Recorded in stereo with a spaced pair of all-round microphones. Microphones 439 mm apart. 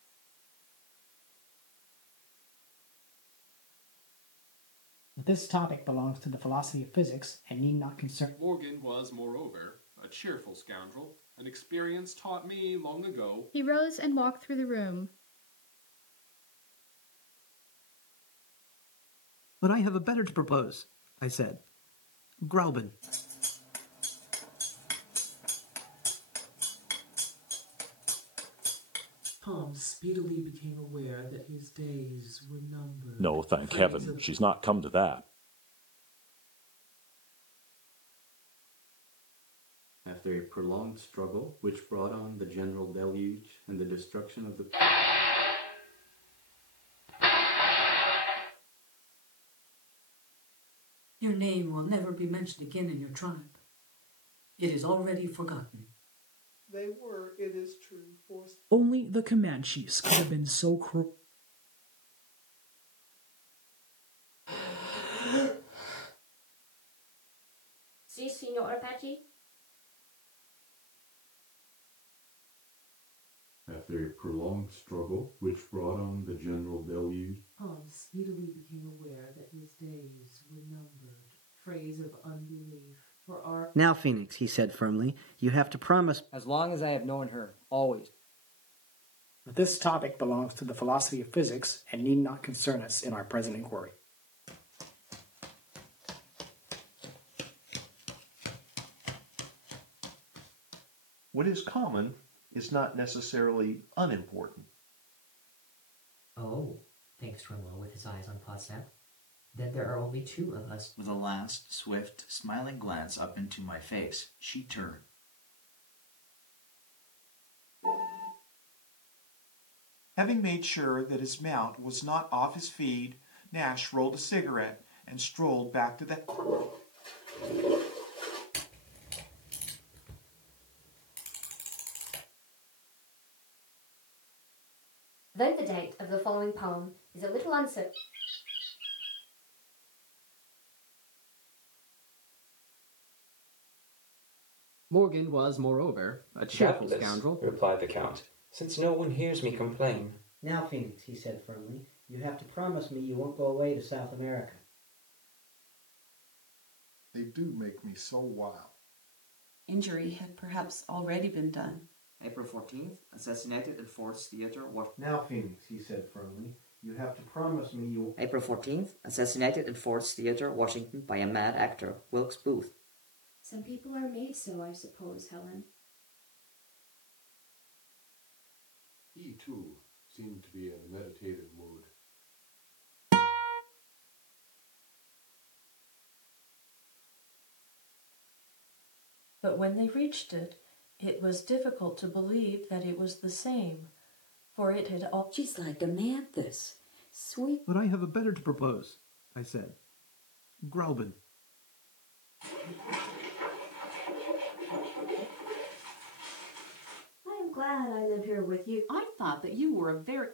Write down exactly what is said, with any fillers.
This topic belongs to the philosophy of physics and need not concern. Morgan was, moreover, a cheerful scoundrel, and experience taught me long ago. He rose and walked through the room. But I have a better to propose, I said. Gräuben. Tom speedily became aware that his days were numbered. No, thank heaven, she's not come to that. After a prolonged struggle, which brought on the general deluge and the destruction of the... Your name will never be mentioned again in your tribe. It is already forgotten. They were, it is true, forced. Only the Comanches could have been so cruel. Si, Senor Apache? After a prolonged struggle, which brought on the general deluge, Tom speedily became aware that his days were numbered. Phrase of unbelief. For our... Now, Phoenix, he said firmly, you have to promise... As long as I have known her, always. This topic belongs to the philosophy of physics and need not concern us in our present inquiry. What is common is not necessarily unimportant. Oh, thanks Trumwell with his eyes on Potsdam. Then there are only two of us. With a last, swift, smiling glance up into my face, she turned. Having made sure that his mount was not off his feed, Nash rolled a cigarette and strolled back to the... Though the date of the following poem is a little uncertain... Morgan was, moreover, a cheerful Doubtless, scoundrel, replied the Count, since no one hears me complain. Now, Phoenix, he said firmly, you have to promise me you won't go away to South America. They do make me so wild. Injury had perhaps already been done. April fourteenth, assassinated in Ford's Theater. What? Now, Phoenix, he said firmly, you have to promise me you... April fourteenth, assassinated in Ford's Theater, Washington, by a mad actor, Wilkes Booth. Some people are made so, I suppose, Helen. He, too, seemed to be in a meditative mood. But when they reached it, it was difficult to believe that it was the same, for it had all... She's like Amanthus, sweet... But I have a better to propose, I said. Gräuben. I am glad I live here with you. I thought that you were a very...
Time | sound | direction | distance
5.2 | a man speaking | 60° left (ahead or behind) | 1.0 m
8.4 | a man speaking | 60° right (ahead or behind) | 2 m
13.5 | a woman speaking | 25° left (ahead or behind) | 0.9 m
19.6 | a man speaking | 40° left (ahead or behind) | 0.6 m
23.0 | scissors | 5° left (ahead or behind) | 3 m
29.4 | a woman speaking | 40° right (ahead or behind) | 5.5 m
33.2 | a man speaking | 15° right (ahead or behind) | 0.5 m
40.0 | a man speaking | 40° right (ahead or behind) | 2 m
44.7 | dishes clattering | 60° left (ahead or behind) | 1.9 m
51.2 | a man speaking | 50° right (ahead or behind) | 2.5 m
56.7 | a woman speaking | 15° left (ahead or behind) | 4 m
58.7 | a woman speaking | 30° right (ahead or behind) | 1.0 m
60.0 | chopping | 15° left (ahead or behind) | 1.0 m
64.5 | breathing | 40° left (ahead or behind) | 4.5 m
68.1 | a man speaking | 5° left (ahead or behind) | 9.5 m
73.7 | a man speaking | 5° right (ahead or behind) | 8 m
77.6 | a woman speaking | 20° left (ahead or behind) | 9.5 m
83.8 | a man speaking | 35° right (ahead or behind) | 0.6 m
86.3 | a man speaking | 15° left (ahead or behind) | 1.2 m
89.5 | a man speaking | 5° left (ahead or behind) | 2.0 m
94.5 | footsteps | 10° right (ahead or behind) | 4.5 m
101.3 | a man speaking | 80° right | 1.1 m
106.4 | a man speaking | 5° left (ahead or behind) | 9.5 m
111.0 | a man speaking | 55° left (ahead or behind) | 2.5 m
117.8 | a piano | 35° left (ahead or behind) | 7.5 m
120.2 | a man speaking | 65° left (ahead or behind) | 1.7 m
126.3 | a toilet flushing | 10° left (ahead or behind) | 4 m
128.5 | a camera shutter | centre (ahead or behind) | 8.5 m
135.3 | a woman speaking | 10° left (ahead or behind) | 7.5 m
137.9 | a bird | 20° left (ahead or behind) | 9.5 m
144.9 | a man speaking | 45° right (ahead or behind) | 0.7 m
146.5 | a man speaking | 15° right (ahead or behind) | 5 m
150.4 | a man speaking | 15° right (ahead or behind) | 5.5 m
157.1 | a man speaking | 70° right (ahead or behind) | 1.9 m
159.7 | a woman speaking | 80° right | 2 m
162.2 | a man speaking | 40° right (ahead or behind) | 2.5 m
165.0 | a man speaking | 5° left (ahead or behind) | 6 m
168.2 | a man speaking | 25° right (ahead or behind) | 2.0 m
173.4 | a woman speaking | 20° left (ahead or behind) | 9 m
179.2 | a man speaking | 10° left (ahead or behind) | 9.5 m
183.1 | a guitar | 85° right | 0.7 m
189.4 | a woman speaking | 85° left | 2.5 m
195.3 | a woman speaking | 10° left (ahead or behind) | 3 m
197.7 | a man speaking | 40° left (ahead or behind) | 0.7 m
202.4 | dishes clattering | 45° left (ahead or behind) | 6 m
207.2 | a woman speaking | 25° left (ahead or behind) | 8.5 m
208.9 | a woman speaking | 45° right (ahead or behind) | 2.5 m